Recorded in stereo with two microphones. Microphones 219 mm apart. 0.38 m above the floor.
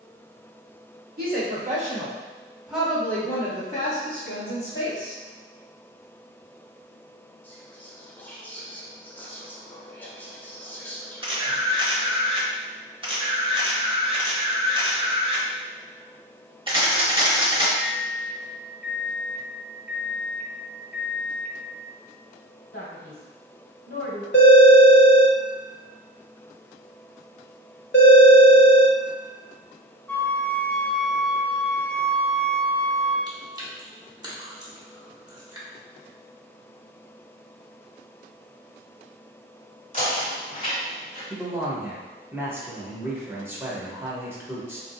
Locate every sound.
1.2 s a woman speaking: 45° right (ahead or behind), 1.3 m; by 5.2 s 55° left (ahead or behind), 1.5 m
7.4 s whispering: 10° left (ahead or behind), 0.8 m
11.2 s a camera shutter: 25° right (ahead or behind), 0.8 m
17.8 s a microwave: 5° right (ahead or behind), 0.6 m
22.7 s a man speaking: 55° left (ahead or behind), 1.7 m
24.3 s a phone ringing: 55° left (ahead or behind), 0.8 m
30.1 s a flute: 5° left (ahead or behind), 0.9 m
33.3 s chewing: 20° right (ahead or behind), 1.0 m
39.9 s knocking: 35° left (ahead or behind), 1.8 m
41.3 s a man speaking: 10° right (ahead or behind), 1.1 m